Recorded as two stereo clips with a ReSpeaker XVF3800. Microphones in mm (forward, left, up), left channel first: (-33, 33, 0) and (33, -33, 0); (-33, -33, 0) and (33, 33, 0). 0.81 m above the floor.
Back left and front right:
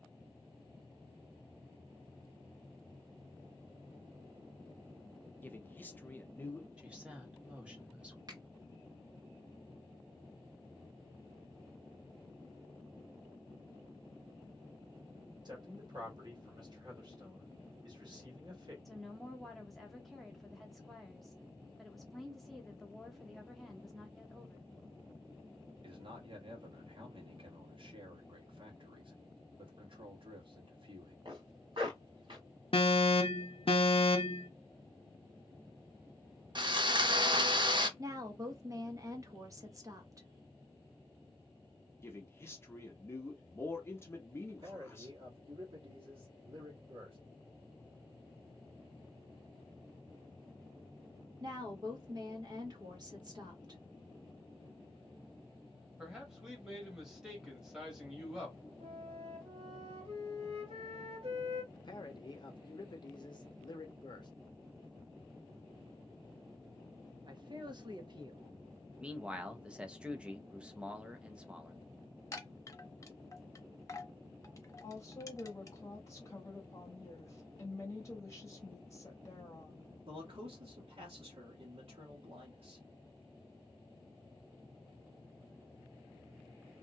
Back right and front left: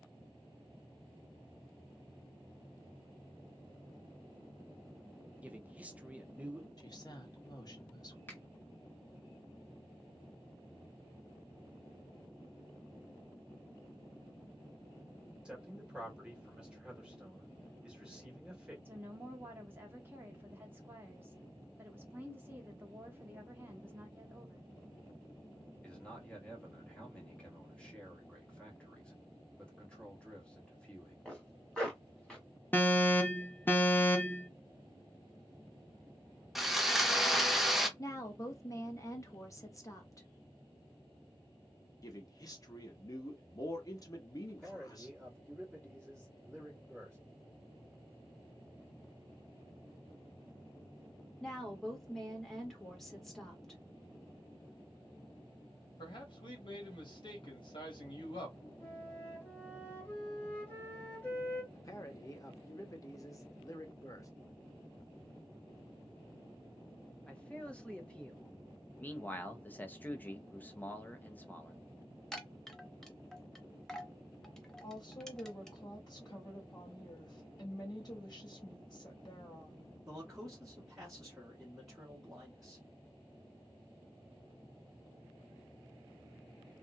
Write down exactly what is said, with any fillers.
Giving history a new, she sat motionless. Accepting the property for Mister Heatherstone is receiving a fee. So no more water was ever carried for the head squires, but it was plain to see that the war for the upper hand was not yet over. It is not yet evident how many can own a share in great factories, but the control drifts into feuding. Now both man and horse had stopped. Giving history a new, more intimate meaning for us. Parody of Euripides' lyric verse. Now both man and horse had stopped. Perhaps we've made a mistake in sizing you up. Parody of Euripides' lyric verse. I fearlessly appeal. Meanwhile, the sastrugi grew smaller and smaller. Also there were cloths covered upon the earth, and many delicious meats set thereon. The Lycosa surpasses her in maternal blindness.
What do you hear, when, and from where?
5.4 s a man speaking: 95° left, 0.6 m
6.8 s a woman speaking: 115° right, 1.2 m
8.3 s a finger snap: 75° right, 1.2 m
15.4 s a man speaking: 30° right, 1.5 m
18.9 s a woman speaking: 45° left, 1.0 m
25.8 s a man speaking: 55° right, 1.3 m
31.2 s a zipper: 55° right, 1.9 m
32.7 s an alarm: 155° left, 0.6 m
36.5 s sawing: 40° right, 0.6 m
38.0 s a woman speaking: 90° right, 0.9 m
42.0 s a man speaking: 170° right, 0.8 m
44.5 s a man speaking: 50° right, 1.5 m
51.4 s a woman speaking: 50° right, 1.3 m
56.0 s a man speaking: 125° right, 1.3 m
58.8 s a flute: 60° right, 1.5 m
61.7 s a man speaking: 170° left, 0.9 m
67.3 s a man speaking: 60° right, 0.8 m
69.0 s a man speaking: 105° right, 0.5 m
72.3 s a chime: 145° left, 0.6 m
74.8 s a woman speaking: 175° right, 1.1 m
80.1 s a man speaking: 45° right, 1.2 m